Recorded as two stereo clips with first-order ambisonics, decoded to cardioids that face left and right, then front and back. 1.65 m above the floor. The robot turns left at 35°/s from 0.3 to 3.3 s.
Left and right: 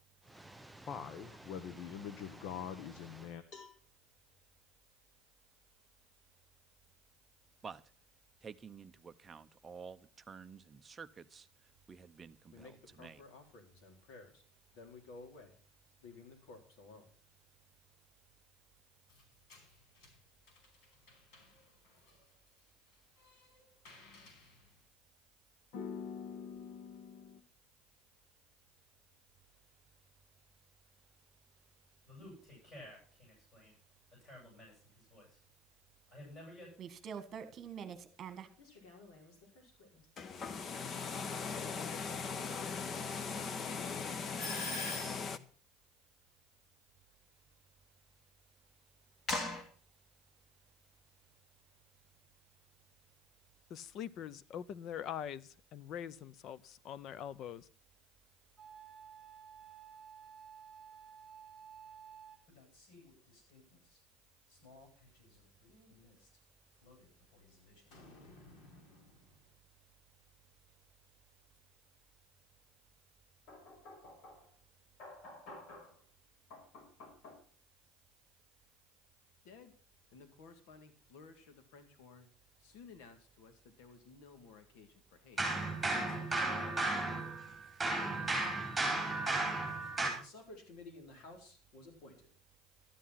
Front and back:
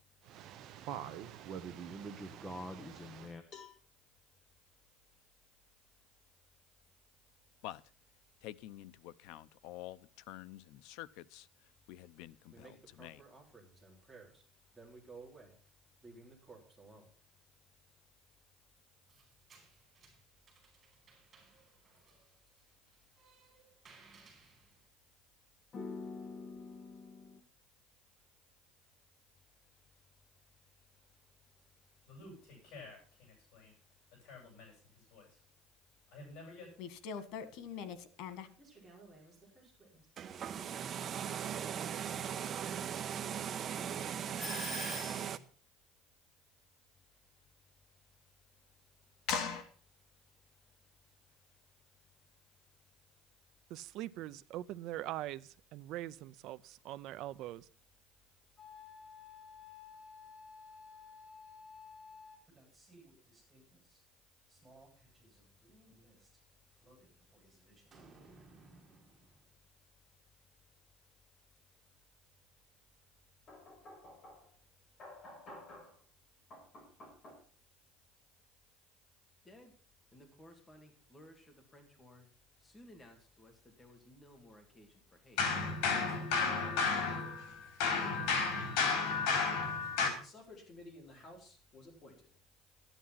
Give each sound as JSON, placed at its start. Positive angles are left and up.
{"t": 0.9, "sound": "a man speaking", "azimuth_deg": 155, "distance_m": 1.0}
{"t": 3.5, "sound": "a cowbell", "azimuth_deg": 50, "distance_m": 2.0}
{"t": 7.6, "sound": "a man speaking", "azimuth_deg": -15, "distance_m": 0.6}
{"t": 12.5, "sound": "a man speaking", "azimuth_deg": 95, "distance_m": 3.5}
{"t": 19.1, "sound": "a squeak", "azimuth_deg": 110, "distance_m": 5.0}
{"t": 25.7, "sound": "a piano", "azimuth_deg": 60, "distance_m": 1.4}
{"t": 32.1, "sound": "a man speaking", "azimuth_deg": 30, "distance_m": 8.5}
{"t": 36.8, "sound": "a woman speaking", "azimuth_deg": -30, "distance_m": 1.7}
{"t": 38.6, "sound": "a woman speaking", "azimuth_deg": 85, "distance_m": 5.0}
{"t": 40.2, "sound": "a hair dryer", "azimuth_deg": 135, "distance_m": 0.7}
{"t": 44.4, "sound": "a doorbell", "azimuth_deg": 70, "distance_m": 4.0}
{"t": 49.3, "sound": "a clap", "azimuth_deg": 30, "distance_m": 2.0}
{"t": 53.7, "sound": "a woman speaking", "azimuth_deg": 140, "distance_m": 0.6}
{"t": 58.6, "sound": "a flute", "azimuth_deg": -15, "distance_m": 1.6}
{"t": 62.5, "sound": "a man speaking", "azimuth_deg": 95, "distance_m": 9.5}
{"t": 67.9, "sound": "an explosion", "azimuth_deg": 105, "distance_m": 4.0}
{"t": 73.5, "sound": "knocking", "azimuth_deg": 60, "distance_m": 5.0}
{"t": 79.5, "sound": "a man speaking", "azimuth_deg": 75, "distance_m": 2.0}
{"t": 85.4, "sound": "hammering", "azimuth_deg": -5, "distance_m": 4.5}
{"t": 90.2, "sound": "a man speaking", "azimuth_deg": 60, "distance_m": 4.5}